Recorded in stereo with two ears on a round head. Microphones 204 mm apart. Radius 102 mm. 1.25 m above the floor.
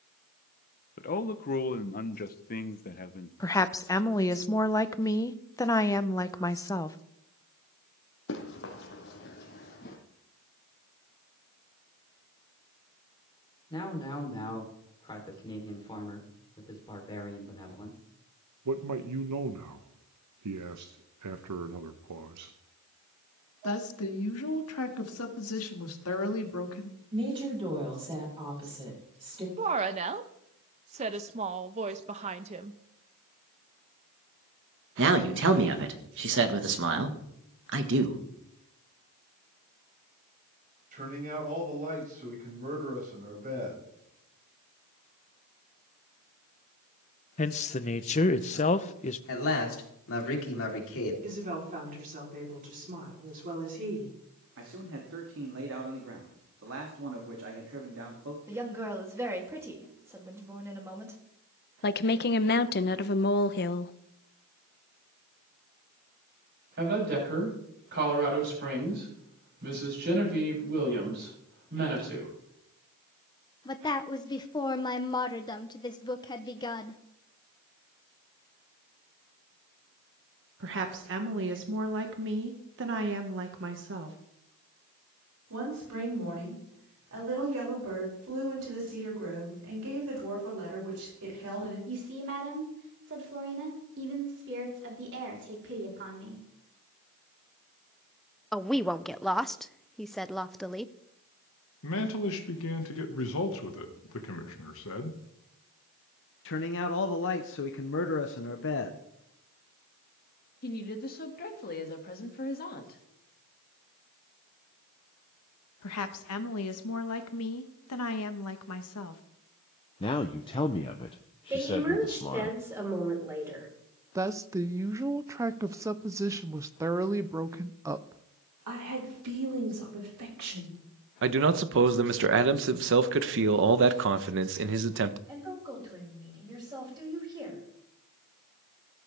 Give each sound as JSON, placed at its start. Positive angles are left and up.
{"t": 1.0, "sound": "a man speaking", "side_deg": 40, "distance_m": 0.9}
{"t": 3.4, "sound": "a woman speaking", "side_deg": 15, "distance_m": 0.7}
{"t": 8.3, "sound": "running footsteps", "side_deg": 55, "distance_m": 2.5}
{"t": 13.7, "sound": "a man speaking", "side_deg": 20, "distance_m": 3.5}
{"t": 18.6, "sound": "a man speaking", "side_deg": -80, "distance_m": 0.8}
{"t": 23.6, "sound": "a woman speaking", "side_deg": 65, "distance_m": 1.8}
{"t": 27.1, "sound": "a woman speaking", "side_deg": -25, "distance_m": 6.0}
{"t": 29.6, "sound": "a woman speaking", "side_deg": -30, "distance_m": 0.8}
{"t": 35.0, "sound": "a man speaking", "side_deg": -55, "distance_m": 1.5}
{"t": 40.9, "sound": "a man speaking", "side_deg": -40, "distance_m": 6.0}
{"t": 47.4, "sound": "a man speaking", "side_deg": 30, "distance_m": 0.7}
{"t": 49.3, "sound": "a man speaking", "side_deg": 65, "distance_m": 3.5}
{"t": 51.2, "sound": "a woman speaking", "side_deg": -35, "distance_m": 3.5}
{"t": 54.6, "sound": "a man speaking", "side_deg": -60, "distance_m": 2.5}
{"t": 58.5, "sound": "a woman speaking", "side_deg": -10, "distance_m": 2.5}
{"t": 61.8, "sound": "a woman speaking", "side_deg": 45, "distance_m": 0.8}
{"t": 66.8, "sound": "a woman speaking", "side_deg": -45, "distance_m": 7.0}
{"t": 73.7, "sound": "a woman speaking", "side_deg": 20, "distance_m": 0.7}
{"t": 80.6, "sound": "a woman speaking", "side_deg": -60, "distance_m": 1.5}
{"t": 85.5, "sound": "a woman speaking", "side_deg": -80, "distance_m": 6.0}
{"t": 91.9, "sound": "a woman speaking", "side_deg": -55, "distance_m": 3.5}
{"t": 98.5, "sound": "a woman speaking", "side_deg": 0, "distance_m": 0.5}
{"t": 101.8, "sound": "a man speaking", "side_deg": 65, "distance_m": 1.4}
{"t": 106.5, "sound": "a man speaking", "side_deg": 60, "distance_m": 0.9}
{"t": 110.6, "sound": "a woman speaking", "side_deg": 45, "distance_m": 2.0}
{"t": 115.8, "sound": "a woman speaking", "side_deg": 75, "distance_m": 1.1}
{"t": 120.0, "sound": "a man speaking", "side_deg": 20, "distance_m": 0.5}
{"t": 121.5, "sound": "a woman speaking", "side_deg": -10, "distance_m": 4.0}
{"t": 124.2, "sound": "a woman speaking", "side_deg": -15, "distance_m": 0.5}
{"t": 128.7, "sound": "a woman speaking", "side_deg": -80, "distance_m": 4.5}
{"t": 131.2, "sound": "a man speaking", "side_deg": -60, "distance_m": 0.8}
{"t": 135.3, "sound": "a woman speaking", "side_deg": -20, "distance_m": 6.5}